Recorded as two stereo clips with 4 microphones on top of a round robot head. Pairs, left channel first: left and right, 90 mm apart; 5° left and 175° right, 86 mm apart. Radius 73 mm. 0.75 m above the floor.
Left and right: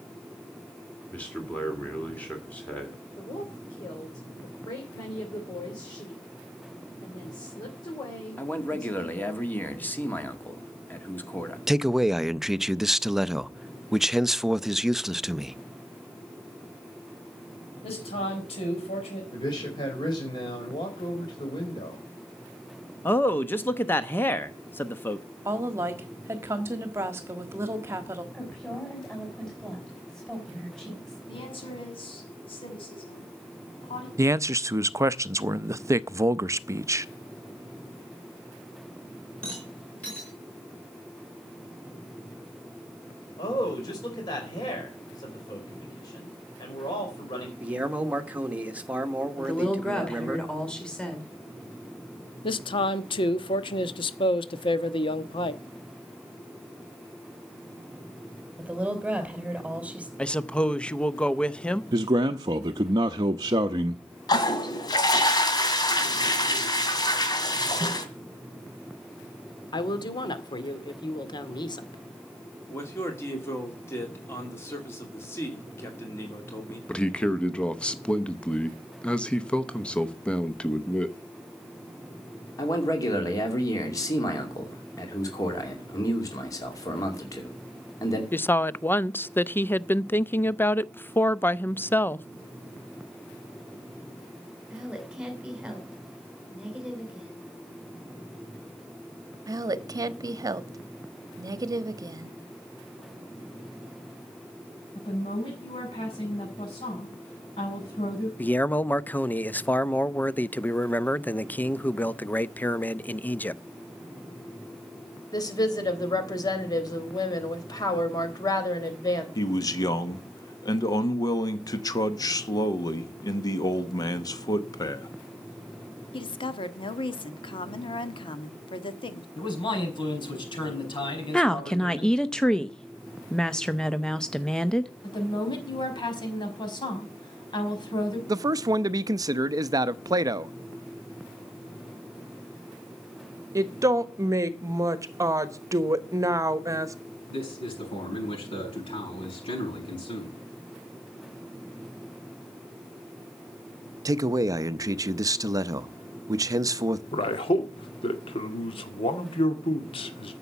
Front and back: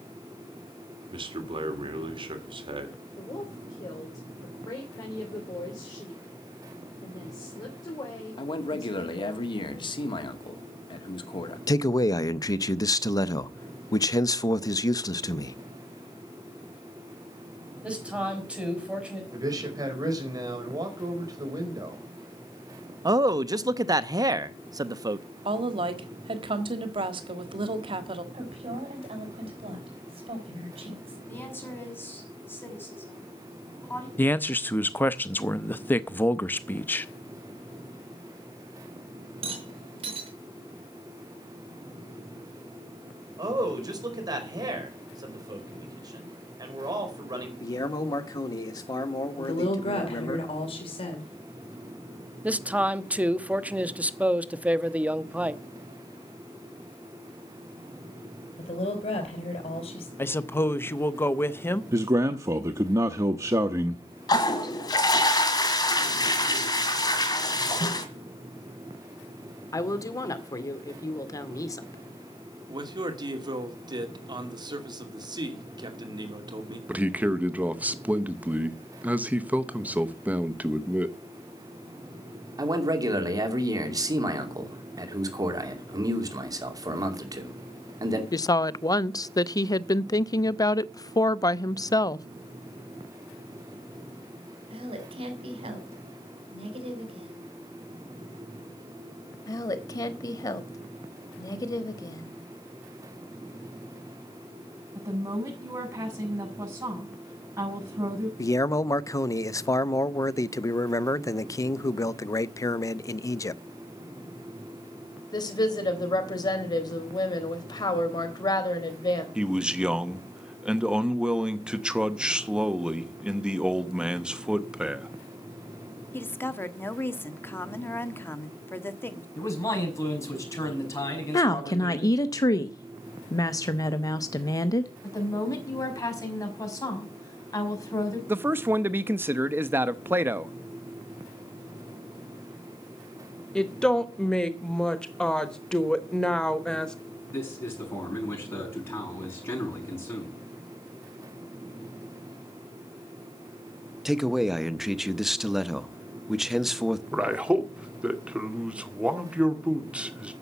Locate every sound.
1.1 s a man speaking: 165° left, 2.5 m
3.2 s a woman speaking: 50° left, 3 m
8.4 s a man speaking: 20° left, 1.8 m
11.7 s a man speaking: 5° right, 0.6 m
17.8 s a man speaking: 110° left, 6 m
19.3 s a man speaking: 140° left, 4.5 m
23.1 s a man speaking: 155° left, 0.7 m
25.4 s a woman speaking: 155° right, 1.5 m
28.3 s a woman speaking: 175° left, 5.5 m
31.3 s a woman speaking: 70° left, 6 m
34.2 s a man speaking: 50° right, 0.6 m
39.4 s a rattle: 170° left, 5 m
43.4 s a man speaking: 145° left, 4.5 m
47.6 s a man speaking: 20° right, 1.3 m
49.4 s a woman speaking: 10° left, 2.5 m
52.4 s a man speaking: 110° left, 1.0 m
58.6 s a woman speaking: 15° right, 4 m
60.2 s a woman speaking: 25° left, 0.7 m
61.9 s a man speaking: 125° right, 0.6 m
64.3 s a toilet flushing: 50° left, 1.8 m
69.7 s a woman speaking: 55° left, 1.9 m
72.7 s a man speaking: 155° left, 2.5 m
76.9 s a man speaking: 145° left, 1.0 m
82.6 s a man speaking: 145° left, 2.5 m
88.3 s a woman speaking: 30° left, 0.5 m
94.7 s a woman speaking: 170° right, 3 m
99.5 s a woman speaking: 45° right, 1.2 m
105.0 s a woman speaking: 130° left, 6.5 m
108.4 s a man speaking: 30° left, 0.6 m
115.3 s a woman speaking: 45° left, 3.5 m
119.3 s a man speaking: 110° left, 1.2 m
126.1 s a woman speaking: 70° left, 1.3 m
129.3 s a man speaking: 60° left, 5.5 m
131.3 s a woman speaking: 15° left, 0.7 m
135.0 s a woman speaking: 55° left, 4.5 m
138.3 s a man speaking: 120° right, 0.6 m
143.6 s a woman speaking: 70° right, 1.1 m
147.3 s a man speaking: 65° left, 6 m
154.1 s a man speaking: 90° right, 0.7 m
157.1 s a man speaking: 110° left, 1.8 m